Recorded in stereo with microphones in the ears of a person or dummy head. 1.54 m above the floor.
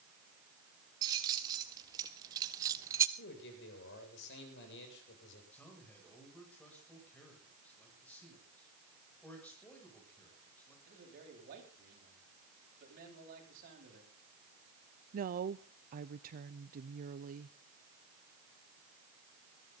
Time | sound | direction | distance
1.0 | keys jangling | 20° right (ahead or behind) | 2.5 m
3.2 | a man speaking | 65° left (ahead or behind) | 7.5 m
5.5 | a man speaking | 10° left (ahead or behind) | 8 m
10.9 | a man speaking | 45° right (ahead or behind) | 10 m
15.1 | a woman speaking | 45° right (ahead or behind) | 0.7 m